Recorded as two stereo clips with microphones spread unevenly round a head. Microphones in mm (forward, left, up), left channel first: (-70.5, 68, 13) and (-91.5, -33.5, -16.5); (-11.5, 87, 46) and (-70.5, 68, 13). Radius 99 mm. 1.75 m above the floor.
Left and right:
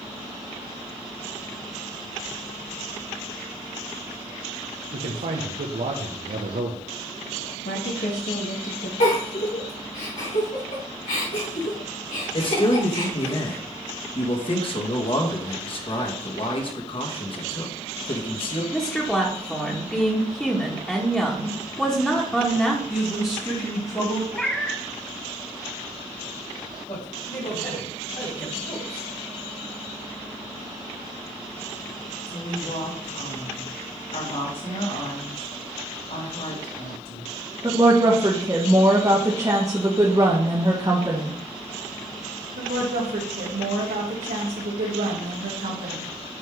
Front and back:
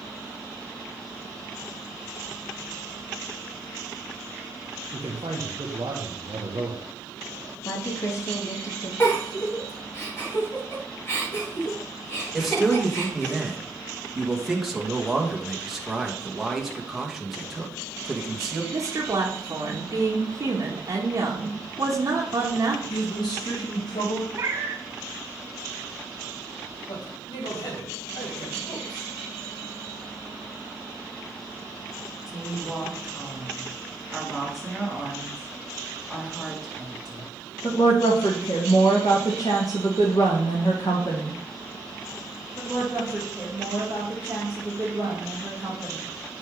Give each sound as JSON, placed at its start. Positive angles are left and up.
{"t": 4.9, "sound": "a man speaking", "azimuth_deg": -115, "distance_m": 1.4}
{"t": 7.7, "sound": "a woman speaking", "azimuth_deg": 55, "distance_m": 1.3}
{"t": 9.0, "sound": "a giggle", "azimuth_deg": 65, "distance_m": 4.0}
{"t": 12.3, "sound": "a man speaking", "azimuth_deg": 110, "distance_m": 2.5}
{"t": 18.7, "sound": "a woman speaking", "azimuth_deg": 155, "distance_m": 2.0}
{"t": 22.9, "sound": "a man speaking", "azimuth_deg": 5, "distance_m": 3.0}
{"t": 24.3, "sound": "a cat meowing", "azimuth_deg": 145, "distance_m": 1.7}
{"t": 26.9, "sound": "a man speaking", "azimuth_deg": 20, "distance_m": 3.5}
{"t": 32.3, "sound": "a woman speaking", "azimuth_deg": 105, "distance_m": 5.0}
{"t": 37.6, "sound": "a woman speaking", "azimuth_deg": -25, "distance_m": 1.6}
{"t": 42.6, "sound": "a woman speaking", "azimuth_deg": -80, "distance_m": 3.0}